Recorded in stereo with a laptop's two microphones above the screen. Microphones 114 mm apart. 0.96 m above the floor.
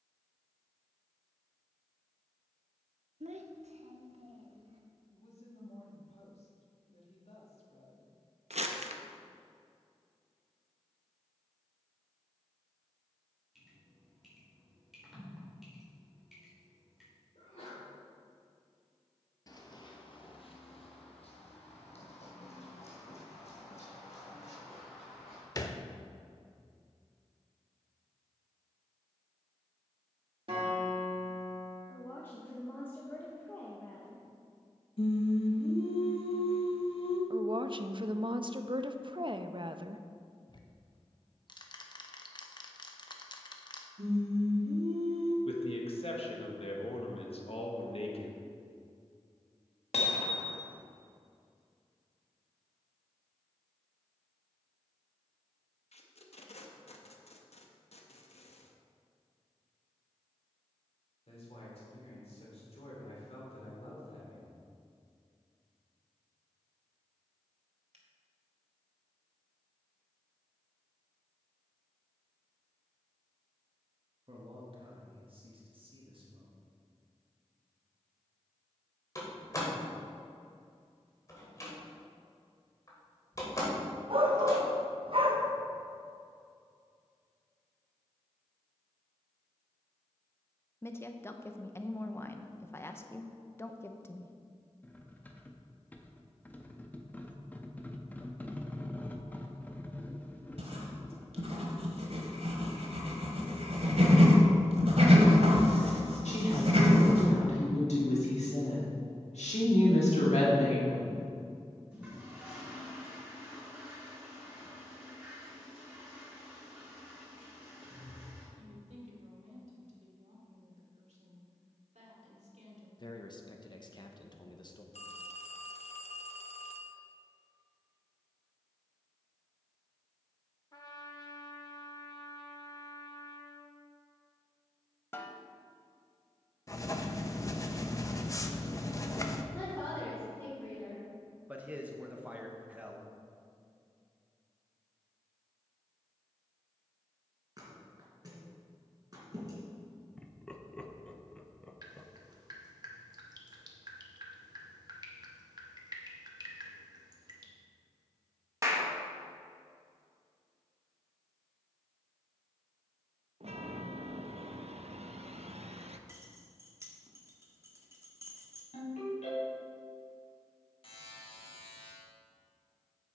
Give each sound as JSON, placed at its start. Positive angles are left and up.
{"t": 3.2, "sound": "a child speaking", "side_deg": -80, "distance_m": 0.7}
{"t": 5.1, "sound": "a woman speaking", "side_deg": 70, "distance_m": 1.9}
{"t": 8.5, "sound": "crumpling", "side_deg": -75, "distance_m": 0.7}
{"t": 13.6, "sound": "dripping", "side_deg": 0, "distance_m": 3.5}
{"t": 17.4, "sound": "a sneeze", "side_deg": 80, "distance_m": 3.0}
{"t": 19.5, "sound": "running footsteps", "side_deg": 35, "distance_m": 1.1}
{"t": 25.6, "sound": "a thud", "side_deg": 35, "distance_m": 0.7}
{"t": 30.5, "sound": "a guitar", "side_deg": -55, "distance_m": 2.0}
{"t": 31.9, "sound": "a woman speaking", "side_deg": 20, "distance_m": 1.2}
{"t": 35.0, "sound": "singing", "side_deg": 55, "distance_m": 1.1}
{"t": 37.3, "sound": "a woman speaking", "side_deg": -45, "distance_m": 0.6}
{"t": 40.5, "sound": "ticking", "side_deg": 40, "distance_m": 0.8}
{"t": 44.0, "sound": "singing", "side_deg": -65, "distance_m": 1.8}
{"t": 45.5, "sound": "a man speaking", "side_deg": 60, "distance_m": 1.2}
{"t": 49.9, "sound": "hammering", "side_deg": 75, "distance_m": 1.4}
{"t": 55.9, "sound": "tape being pulled", "side_deg": 70, "distance_m": 0.8}
{"t": 61.3, "sound": "a man speaking", "side_deg": 65, "distance_m": 3.0}
{"t": 67.9, "sound": "a finger snap", "side_deg": -70, "distance_m": 1.6}
{"t": 74.3, "sound": "a man speaking", "side_deg": -50, "distance_m": 1.6}
{"t": 79.2, "sound": "a door slam", "side_deg": 30, "distance_m": 3.0}
{"t": 84.1, "sound": "a shout", "side_deg": -50, "distance_m": 0.9}
{"t": 90.8, "sound": "a woman speaking", "side_deg": 20, "distance_m": 0.6}
{"t": 94.8, "sound": "cutlery clinking", "side_deg": 15, "distance_m": 0.6}
{"t": 100.6, "sound": "writing", "side_deg": -65, "distance_m": 1.5}
{"t": 106.2, "sound": "a woman speaking", "side_deg": 85, "distance_m": 1.7}
{"t": 111.9, "sound": "a toilet flushing", "side_deg": -15, "distance_m": 3.5}
{"t": 118.5, "sound": "a woman speaking", "side_deg": -80, "distance_m": 2.0}
{"t": 123.0, "sound": "a man speaking", "side_deg": 40, "distance_m": 0.8}
{"t": 124.9, "sound": "a phone ringing", "side_deg": 70, "distance_m": 0.7}
{"t": 130.7, "sound": "a trumpet", "side_deg": 35, "distance_m": 0.9}
{"t": 135.1, "sound": "a snare drum", "side_deg": 20, "distance_m": 0.8}
{"t": 136.7, "sound": "writing", "side_deg": 30, "distance_m": 0.8}
{"t": 139.5, "sound": "a woman speaking", "side_deg": 25, "distance_m": 2.5}
{"t": 141.5, "sound": "a man speaking", "side_deg": -15, "distance_m": 0.9}
{"t": 147.6, "sound": "a thud", "side_deg": -35, "distance_m": 3.5}
{"t": 150.2, "sound": "laughter", "side_deg": 10, "distance_m": 0.8}
{"t": 151.8, "sound": "dripping", "side_deg": -40, "distance_m": 0.9}
{"t": 158.6, "sound": "a clap", "side_deg": -30, "distance_m": 1.2}
{"t": 163.4, "sound": "a chime", "side_deg": -65, "distance_m": 0.5}
{"t": 166.1, "sound": "keys jangling", "side_deg": -25, "distance_m": 1.6}
{"t": 168.7, "sound": "a ringtone", "side_deg": 85, "distance_m": 3.5}
{"t": 170.8, "sound": "a buzzer", "side_deg": 50, "distance_m": 1.7}